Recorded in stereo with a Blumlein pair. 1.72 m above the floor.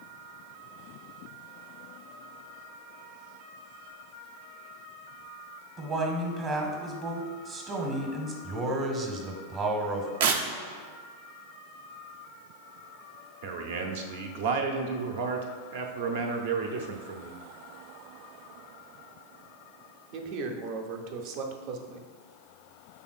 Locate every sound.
5.8 s a woman speaking: 25° right, 0.9 m
8.4 s a man speaking: 30° right, 0.9 m
10.2 s tearing paper: 55° right, 0.5 m
13.4 s a man speaking: 55° right, 0.6 m
20.1 s a man speaking: 45° right, 0.6 m